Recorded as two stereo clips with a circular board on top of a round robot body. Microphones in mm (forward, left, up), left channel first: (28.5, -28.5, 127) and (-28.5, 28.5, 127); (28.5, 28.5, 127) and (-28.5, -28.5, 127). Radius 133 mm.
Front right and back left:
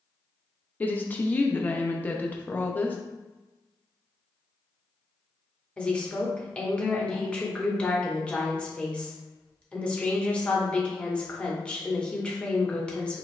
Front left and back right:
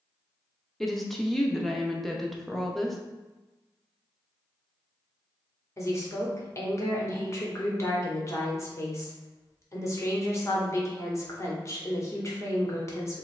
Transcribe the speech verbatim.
It is to you that I am indebted for all this." As he spoke, anger and hatred grew dark in the giant's face, and the stranger saw the big hands clench and the huge frame grow tense with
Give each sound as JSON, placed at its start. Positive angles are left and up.
{"t": 0.8, "sound": "a woman speaking", "azimuth_deg": -40, "distance_m": 0.8}
{"t": 5.8, "sound": "a woman speaking", "azimuth_deg": 25, "distance_m": 1.6}